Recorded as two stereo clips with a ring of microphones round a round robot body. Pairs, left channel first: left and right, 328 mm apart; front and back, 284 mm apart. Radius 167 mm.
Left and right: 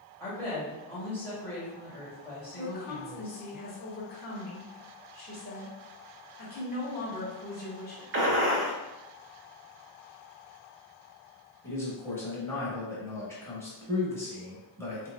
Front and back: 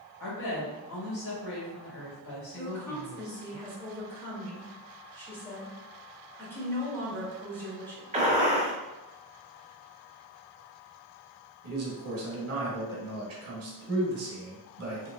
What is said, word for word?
Our bed, only separated from the earth by a single uterus. Your constancy has overcome me, she said. I can no longer oppose your wishes. It is, of course, undeniable that knowledge comes through the seeing, but I think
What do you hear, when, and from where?
0.2 s a woman speaking: 10° left, 1.8 m
2.6 s a woman speaking: 75° left, 1.3 m
8.1 s a gunshot: 120° right, 0.8 m
11.6 s a man speaking: 170° left, 1.2 m